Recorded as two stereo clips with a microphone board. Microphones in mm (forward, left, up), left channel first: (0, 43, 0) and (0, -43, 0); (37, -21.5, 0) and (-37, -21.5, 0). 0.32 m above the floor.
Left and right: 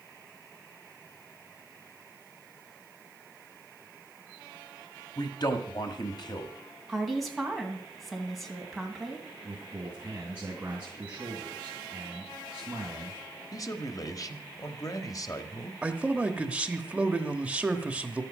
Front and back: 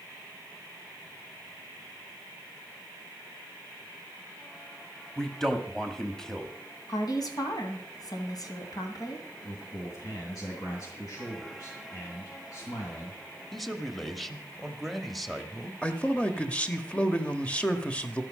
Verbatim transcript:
We don't want him killed. Artie's farm, said Miss Hewitt promptly. With both hands, I grasped her shoulders, and, smiling, he's a relation on Granny's side, no? I thought I could see floating on the surface of the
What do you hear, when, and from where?
5.2 s a man speaking: 80° left, 1.5 m
6.9 s a woman speaking: straight ahead, 2.5 m
9.4 s a man speaking: 20° right, 3 m
13.5 s a man speaking: 90° left, 1.1 m
15.8 s a man speaking: 40° right, 1.1 m